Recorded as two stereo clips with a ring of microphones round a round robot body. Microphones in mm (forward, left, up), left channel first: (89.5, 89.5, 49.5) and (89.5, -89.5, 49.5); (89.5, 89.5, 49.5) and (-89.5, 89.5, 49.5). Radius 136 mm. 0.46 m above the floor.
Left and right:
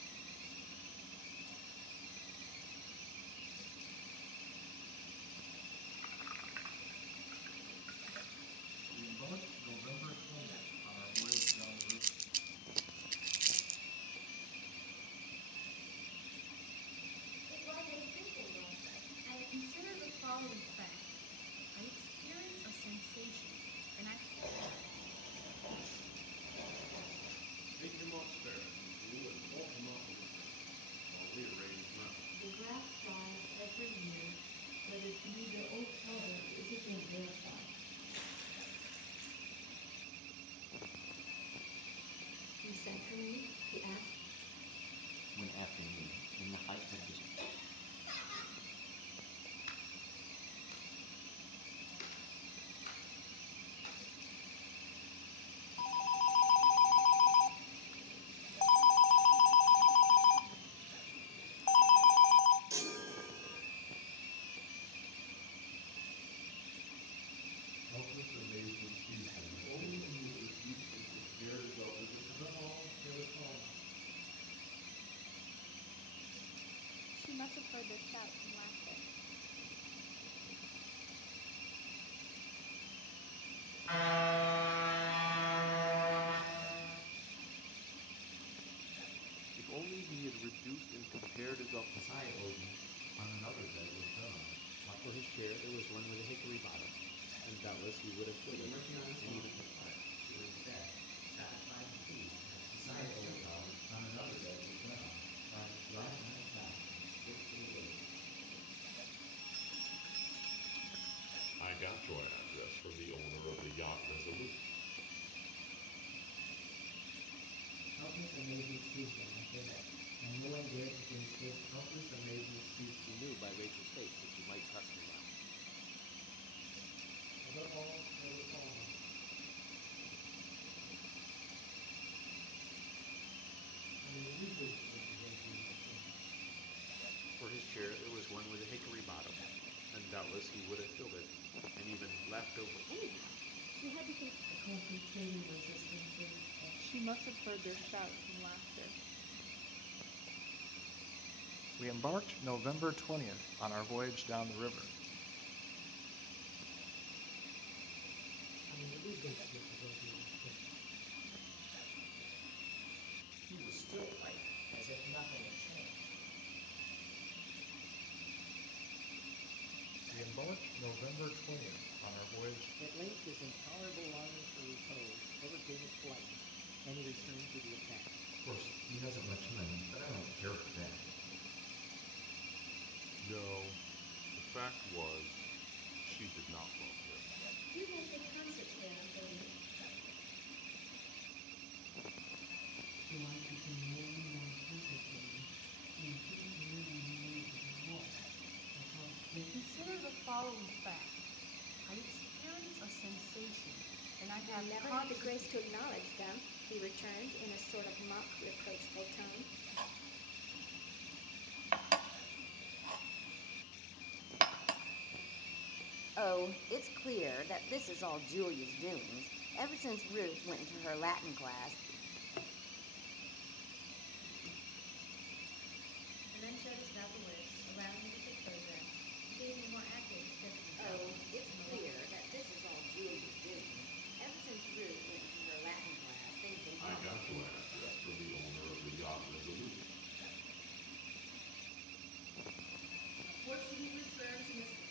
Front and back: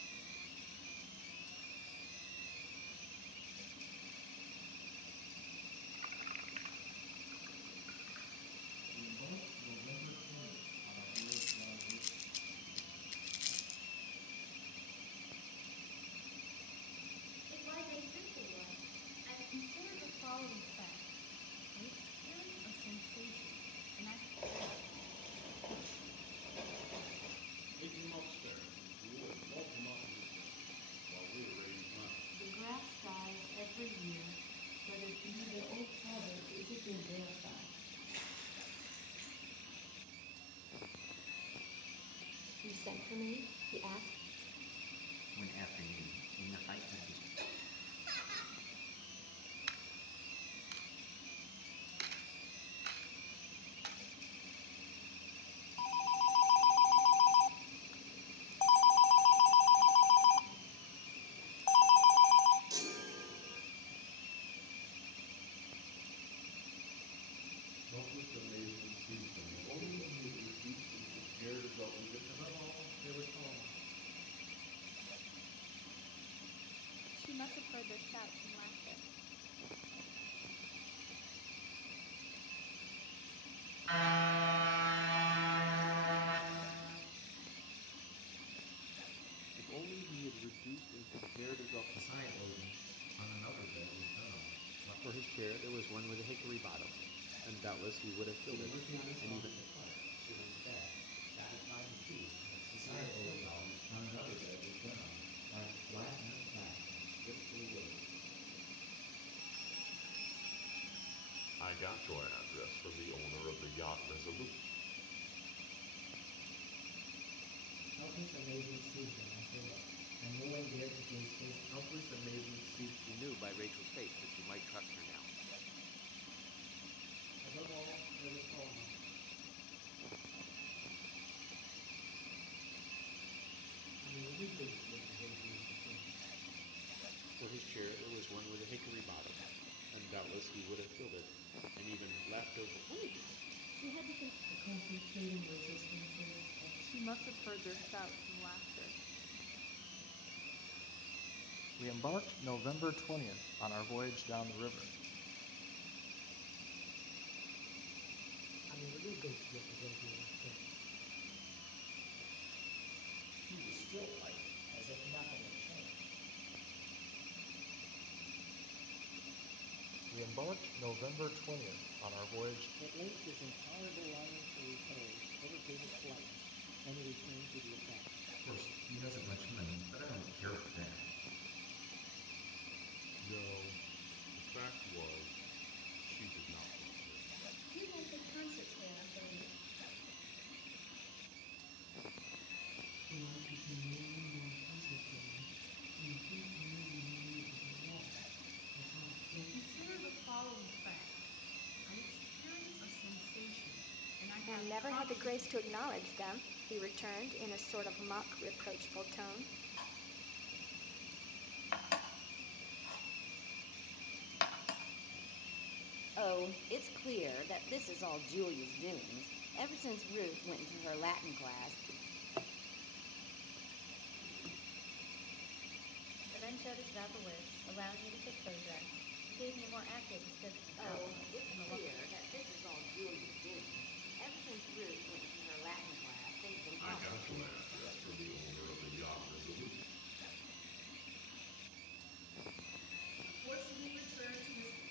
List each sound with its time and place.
5.9 s keys jangling: 130° left, 0.9 m; by 8.8 s 90° right, 2.5 m
8.9 s a man speaking: 115° right, 5 m
11.2 s crumpling: 45° right, 0.8 m
17.5 s a woman speaking: 170° left, 6.5 m
19.5 s a woman speaking: 75° right, 2.5 m
24.4 s writing: 95° left, 7.5 m
27.8 s a man speaking: 125° left, 6 m
32.3 s a woman speaking: 105° left, 4 m
35.2 s a woman speaking: 115° left, 8.5 m
38.1 s crumpling: 140° left, 9 m
42.6 s a woman speaking: 120° left, 2 m
45.4 s a man speaking: 35° left, 3 m
47.4 s laughter: 150° left, 3 m
49.7 s a dropped coin: 155° left, 0.7 m
55.8 s a phone ringing: 50° left, 0.5 m
62.7 s a chime: 140° right, 1.5 m
67.9 s a man speaking: 135° left, 7 m
69.5 s a man speaking: 145° left, 9 m
72.3 s a man speaking: 110° left, 7 m
77.2 s a woman speaking: 45° left, 1.0 m
83.9 s a car horn: 170° left, 3.5 m
89.6 s a man speaking: straight ahead, 1.0 m
91.9 s a man speaking: 175° left, 4 m
95.0 s a man speaking: 125° left, 0.9 m
98.5 s a man speaking: 125° left, 9 m
102.7 s a man speaking: 135° left, 9.5 m
109.3 s a bell: 125° right, 4 m
111.6 s a man speaking: 55° left, 2 m
118.0 s a man speaking: 140° left, 5.5 m
121.7 s a man speaking: 95° left, 6.5 m
123.0 s a man speaking: 75° left, 0.8 m
127.4 s a man speaking: 140° left, 9.5 m
134.0 s a man speaking: 105° left, 8.5 m
137.4 s a man speaking: 175° left, 1.2 m
142.9 s a woman speaking: 140° right, 0.9 m
144.5 s a woman speaking: 135° right, 2.5 m
146.8 s a woman speaking: 65° right, 0.9 m
151.8 s a man speaking: 5° right, 0.7 m
158.7 s a man speaking: 70° left, 1.8 m
163.5 s a man speaking: 120° right, 3.5 m
170.1 s a man speaking: 125° left, 1.4 m
172.8 s a man speaking: 155° right, 1.0 m
178.4 s a man speaking: 170° right, 5 m
183.2 s a man speaking: 5° right, 1.2 m
187.7 s a woman speaking: 45° left, 3.5 m
193.1 s a woman speaking: 170° left, 4.5 m
199.5 s a woman speaking: 20° right, 2.5 m
204.5 s a woman speaking: 95° left, 1.3 m
209.8 s cutlery clinking: 45° right, 1.1 m
216.2 s a woman speaking: 25° left, 0.9 m
221.9 s a drawer: 110° left, 0.5 m
226.3 s a woman speaking: 80° left, 3 m
230.8 s a woman speaking: 85° right, 1.8 m
236.8 s a man speaking: 165° left, 6 m
243.3 s a woman speaking: 150° left, 5.5 m